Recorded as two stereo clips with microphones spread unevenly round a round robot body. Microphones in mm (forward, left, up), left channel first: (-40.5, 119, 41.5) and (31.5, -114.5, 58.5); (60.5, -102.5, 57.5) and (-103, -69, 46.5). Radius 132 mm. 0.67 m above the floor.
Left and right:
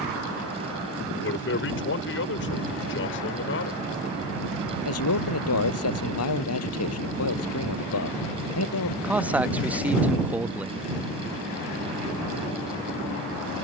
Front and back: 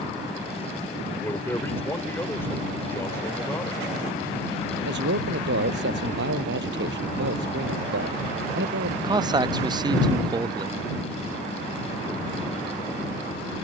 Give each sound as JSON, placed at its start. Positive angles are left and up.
{"t": 1.2, "sound": "a man speaking", "azimuth_deg": 70}
{"t": 4.8, "sound": "a man speaking", "azimuth_deg": 135}
{"t": 9.0, "sound": "a man speaking", "azimuth_deg": -160}